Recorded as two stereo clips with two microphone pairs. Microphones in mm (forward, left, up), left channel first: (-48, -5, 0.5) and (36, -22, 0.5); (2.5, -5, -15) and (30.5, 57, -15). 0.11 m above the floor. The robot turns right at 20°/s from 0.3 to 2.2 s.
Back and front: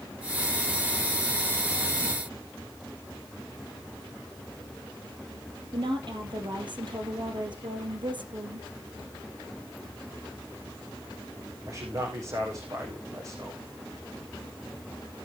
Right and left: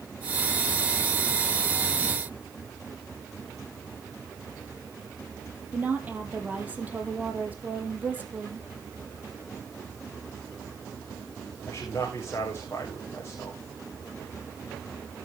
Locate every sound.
5.7 s a woman speaking: 5° left, 2.5 m
11.7 s a man speaking: 55° right, 4.5 m